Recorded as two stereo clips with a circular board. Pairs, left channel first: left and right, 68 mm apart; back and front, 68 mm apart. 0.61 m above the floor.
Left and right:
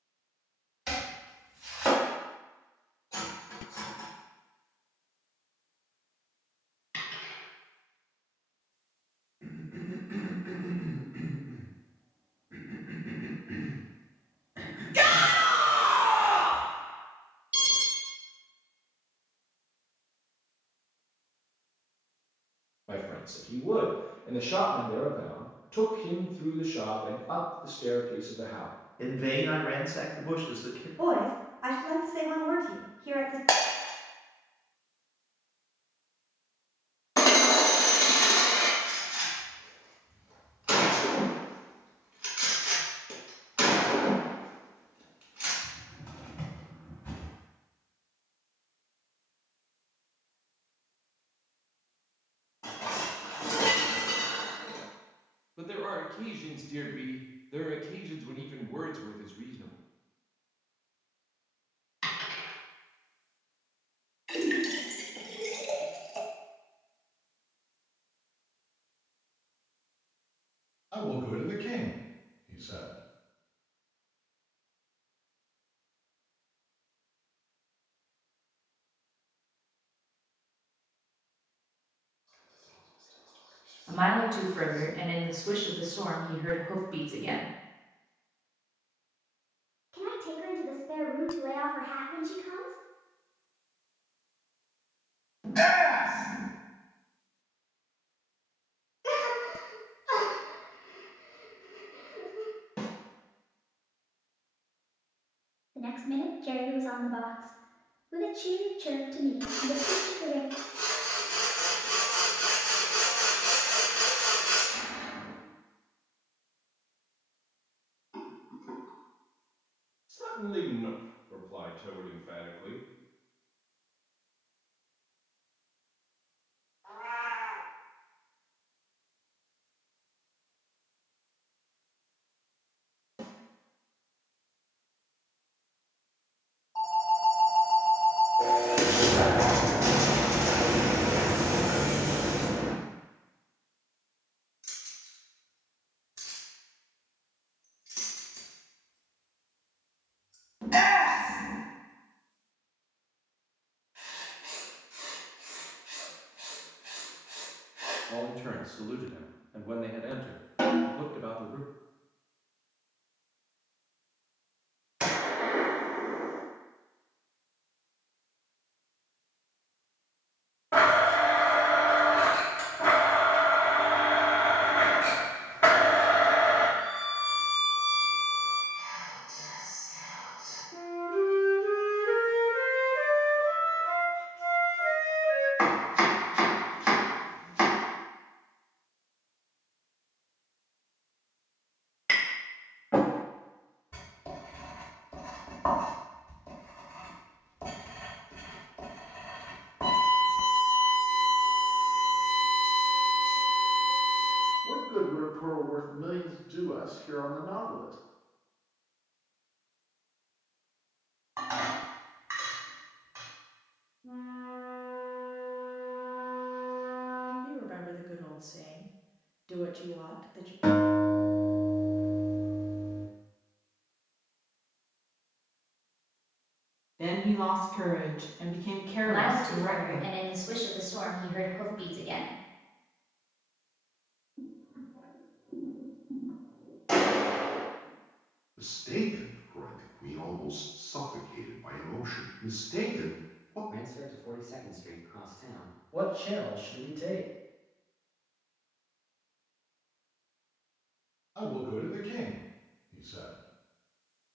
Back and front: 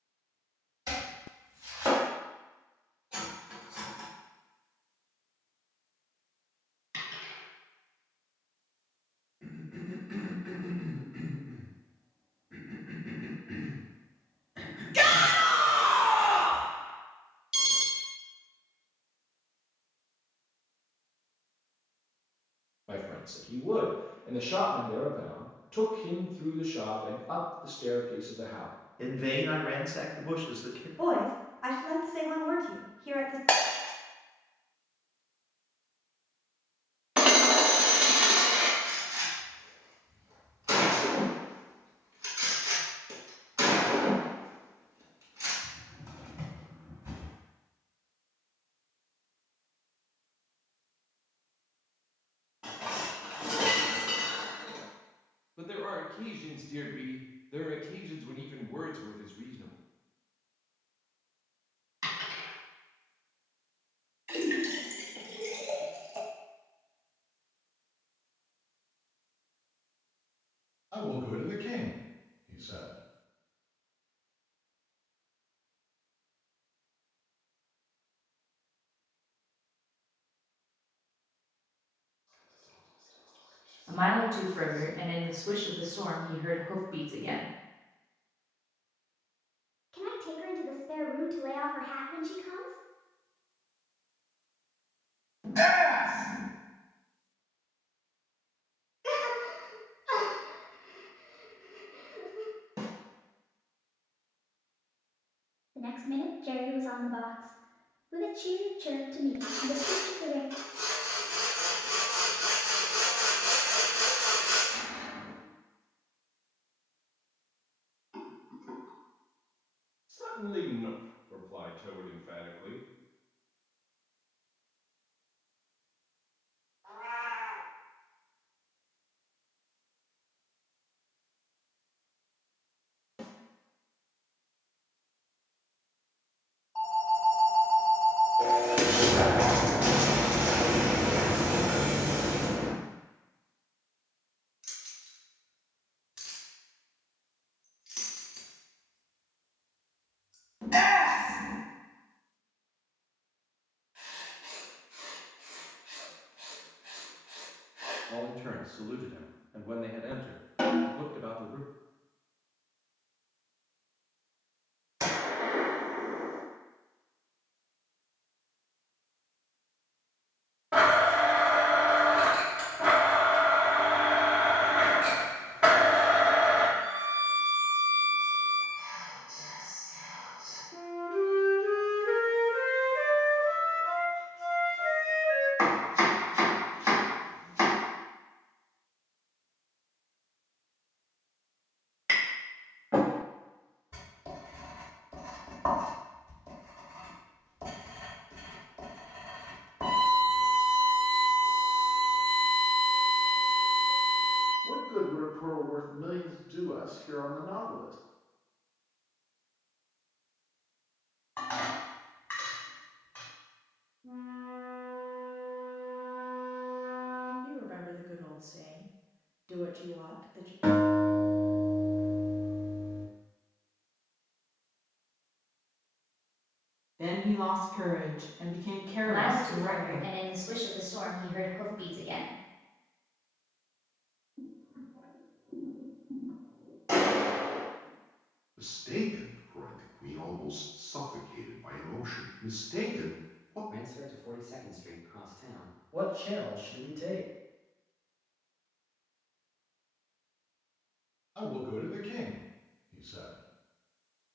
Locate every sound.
0.9 s chopping: 5° right, 1.4 m
3.1 s cutlery clinking: 70° left, 1.1 m
6.9 s a dropped coin: 35° left, 2.0 m
9.4 s a cough: 80° right, 0.9 m
14.9 s a shout: 85° right, 0.8 m
17.5 s an alarm: 65° right, 0.7 m
22.9 s a man speaking: 105° left, 0.9 m
29.0 s a man speaking: 105° left, 0.9 m
31.0 s a woman speaking: 85° right, 0.9 m
33.5 s breaking glass: 120° left, 0.5 m
37.2 s hammering: 70° left, 0.6 m
38.8 s a gunshot: 25° right, 1.3 m
45.6 s a cupboard door: 35° left, 1.9 m
52.6 s dishes clattering: 70° left, 0.8 m
55.6 s a man speaking: 165° right, 0.6 m
62.0 s a dropped coin: 5° left, 1.6 m
64.3 s a splash: straight ahead, 0.5 m
70.9 s a man speaking: 25° left, 1.9 m
82.3 s whispering: 150° left, 1.2 m
83.9 s a woman speaking: 10° right, 1.1 m
89.9 s a woman speaking: 100° right, 0.8 m
95.4 s a shout: 20° left, 1.6 m
99.0 s a gasp: 100° left, 1.0 m
102.8 s a snare drum: 20° left, 0.8 m
105.8 s a woman speaking: straight ahead, 1.6 m
109.4 s sawing: 30° left, 1.2 m
114.7 s a cupboard door: 35° left, 1.8 m
118.1 s a rattle: 80° left, 1.2 m
120.1 s a man speaking: 30° right, 1.7 m
126.8 s a cat meowing: 25° left, 1.7 m
133.2 s a snare drum: 95° right, 0.6 m
136.8 s a phone ringing: 100° left, 1.4 m
138.4 s an explosion: 60° right, 0.7 m
144.6 s keys jangling: 75° right, 0.9 m
150.6 s a shout: 50° right, 1.4 m
153.9 s writing: 55° right, 1.3 m
158.1 s a man speaking: 35° right, 0.6 m
160.6 s a snare drum: 115° left, 1.6 m
165.0 s a gunshot: 15° right, 1.5 m
170.7 s a blender: 60° left, 0.9 m
176.8 s a violin: 5° left, 0.7 m
178.7 s whispering: 25° left, 1.1 m
180.7 s a flute: 90° left, 0.9 m
185.6 s chopping: 25° right, 1.3 m
192.1 s tapping: 40° left, 0.8 m
193.9 s writing: 40° left, 1.7 m
199.8 s a violin: 70° left, 0.6 m
204.6 s a man speaking: 155° right, 0.9 m
211.4 s dishes clattering: 120° right, 0.9 m
214.0 s a flute: 20° left, 1.7 m
217.4 s a woman speaking: straight ahead, 0.8 m
220.6 s a guitar: 25° left, 1.1 m
227.0 s a woman speaking: 35° left, 1.2 m
229.0 s a woman speaking: 5° right, 1.9 m
234.4 s boiling: 20° right, 0.9 m
236.9 s a clap: 20° left, 1.6 m
238.6 s a man speaking: 55° left, 1.2 m
243.7 s a man speaking: 75° left, 1.5 m
245.9 s a man speaking: 25° left, 1.7 m
251.3 s a man speaking: 110° left, 1.4 m